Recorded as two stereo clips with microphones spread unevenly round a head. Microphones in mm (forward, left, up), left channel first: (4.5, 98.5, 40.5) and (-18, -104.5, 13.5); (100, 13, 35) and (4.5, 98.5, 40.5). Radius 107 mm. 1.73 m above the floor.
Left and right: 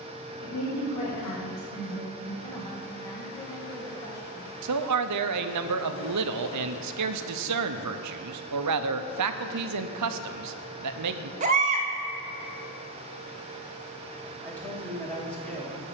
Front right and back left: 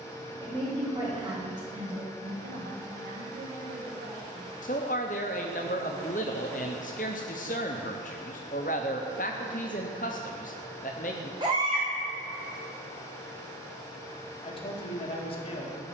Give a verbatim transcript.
It made me quite happy and it, you know, answered my further questions. So, are there a number of little and scarce discerned virtues, or rather, faculties and customs, that make you. I told him that I was ill.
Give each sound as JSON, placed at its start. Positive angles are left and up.
{"t": 0.4, "sound": "a woman speaking", "azimuth_deg": 80, "distance_m": 4.0}
{"t": 2.4, "sound": "a woman speaking", "azimuth_deg": 155, "distance_m": 1.7}
{"t": 4.6, "sound": "a man speaking", "azimuth_deg": -95, "distance_m": 0.6}
{"t": 11.4, "sound": "a baby crying", "azimuth_deg": -155, "distance_m": 1.0}
{"t": 14.4, "sound": "a man speaking", "azimuth_deg": 5, "distance_m": 1.8}